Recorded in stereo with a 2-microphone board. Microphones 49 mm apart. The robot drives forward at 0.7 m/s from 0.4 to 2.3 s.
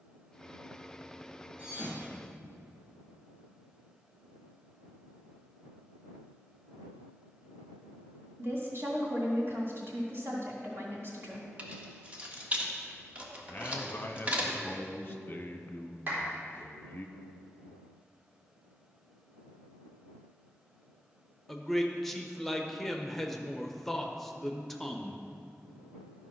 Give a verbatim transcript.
This shall accordingly constitute the subject of my next address. As I have supposed, they do the people. A great chief like him has more thoughts than tongue.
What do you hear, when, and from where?
1.6 s a thud: 25° right (ahead or behind), 4 m; by 2.5 s 20° right (ahead or behind), 4.5 m
8.4 s a woman speaking: 55° right (ahead or behind), 2.5 m
11.6 s keys jangling: 25° right (ahead or behind), 1.4 m
13.5 s a man speaking: 40° left (ahead or behind), 0.9 m
16.1 s a clap: 30° right (ahead or behind), 4 m
21.5 s a man speaking: 5° left (ahead or behind), 1.0 m